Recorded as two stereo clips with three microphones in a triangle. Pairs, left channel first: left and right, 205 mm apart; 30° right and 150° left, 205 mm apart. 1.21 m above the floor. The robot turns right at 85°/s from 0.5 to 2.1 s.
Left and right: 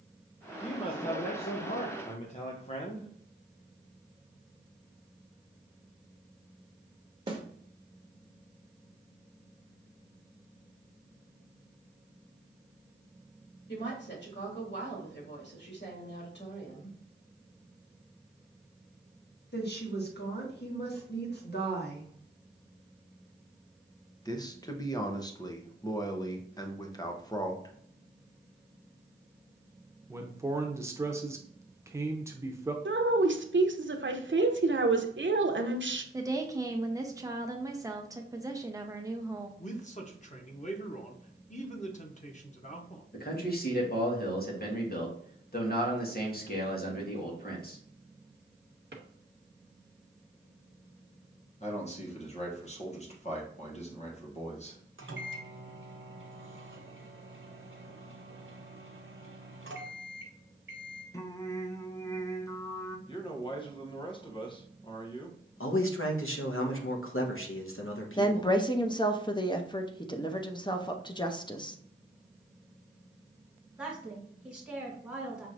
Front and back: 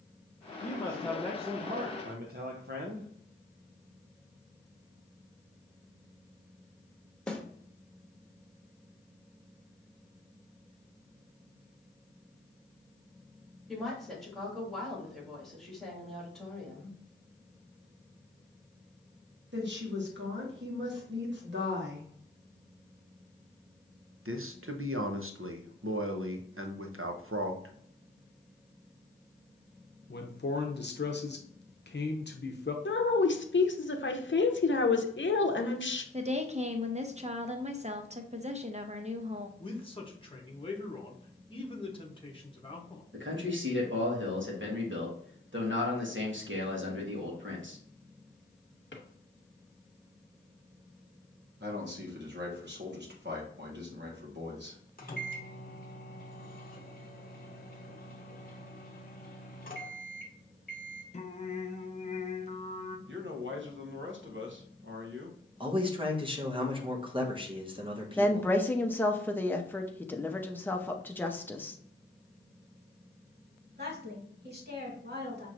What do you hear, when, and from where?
0.6 s a man speaking: 10° left, 0.8 m; by 3.1 s 135° left, 0.8 m
7.3 s a snare drum: 110° right, 0.9 m
13.7 s a woman speaking: 60° left, 2.5 m
19.5 s a woman speaking: 125° left, 1.5 m
24.2 s a man speaking: 160° left, 0.7 m
30.1 s a man speaking: 15° right, 0.7 m
32.9 s a woman speaking: 60° right, 0.7 m
36.1 s a woman speaking: 160° right, 0.7 m
39.6 s a man speaking: 35° left, 0.9 m
43.1 s a man speaking: 130° left, 1.4 m
48.9 s a drawer: 55° right, 1.0 m
51.6 s a man speaking: 140° left, 1.1 m
55.0 s a microwave: 75° right, 1.0 m
61.1 s singing: 15° left, 0.6 m
63.1 s a man speaking: 155° left, 1.0 m
65.6 s a man speaking: 85° left, 1.0 m
68.2 s a woman speaking: 40° left, 0.6 m
73.8 s a woman speaking: 175° right, 1.9 m